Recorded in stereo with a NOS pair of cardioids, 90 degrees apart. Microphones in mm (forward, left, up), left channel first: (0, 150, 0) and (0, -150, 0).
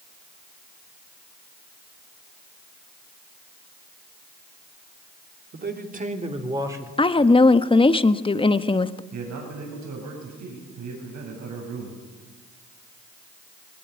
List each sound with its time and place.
5.5 s a man speaking: 35° right, 3 m; by 6.9 s 5° right, 3.5 m
7.0 s a woman speaking: 15° left, 1.2 m
9.1 s a man speaking: 65° right, 7.5 m